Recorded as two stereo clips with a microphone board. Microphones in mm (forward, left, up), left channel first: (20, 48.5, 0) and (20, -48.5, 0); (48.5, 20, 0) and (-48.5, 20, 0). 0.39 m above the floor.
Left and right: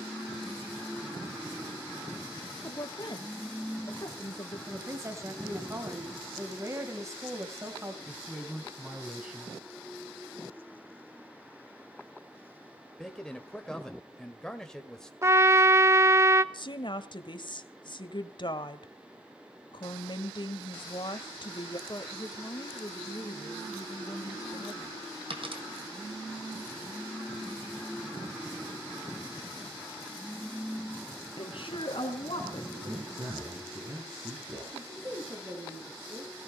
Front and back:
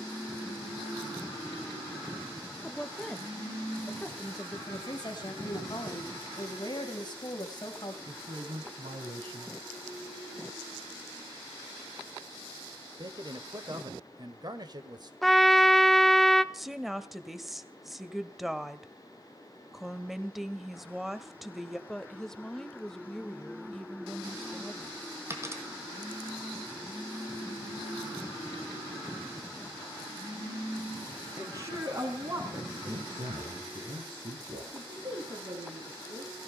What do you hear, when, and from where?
2.6 s a woman speaking: 75° left, 1.2 m
4.7 s a woman speaking: 35° right, 2.5 m
8.1 s a man speaking: 170° right, 2.5 m
13.0 s a man speaking: 170° left, 1.9 m
15.2 s a trumpet: 85° right, 0.7 m
16.5 s a woman speaking: 90° left, 1.5 m
21.9 s a woman speaking: 80° left, 1.5 m
25.3 s a dropped coin: 120° right, 2.5 m
31.4 s a woman speaking: 120° left, 3.5 m
32.8 s a man speaking: 140° right, 6 m
34.7 s a woman speaking: 145° right, 6.5 m